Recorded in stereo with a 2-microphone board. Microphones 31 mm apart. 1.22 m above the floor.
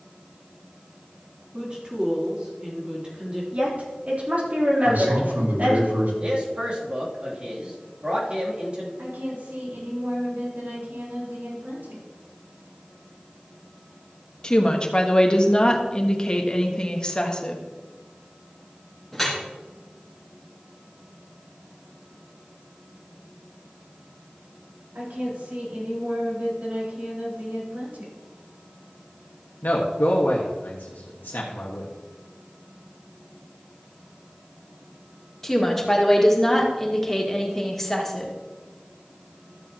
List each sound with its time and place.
1.5 s a woman speaking: 30° right (ahead or behind), 3 m
3.5 s a woman speaking: 50° right (ahead or behind), 3.5 m
4.8 s a man speaking: 85° right, 4 m
6.2 s a man speaking: 35° right (ahead or behind), 3 m
9.0 s a woman speaking: 80° right, 4 m
14.4 s a woman speaking: 25° left (ahead or behind), 1.2 m
19.1 s dripping: 5° left (ahead or behind), 4.5 m
24.9 s a woman speaking: 60° right (ahead or behind), 5 m
29.6 s a man speaking: 85° left, 1.3 m
35.4 s a woman speaking: 10° left (ahead or behind), 1.8 m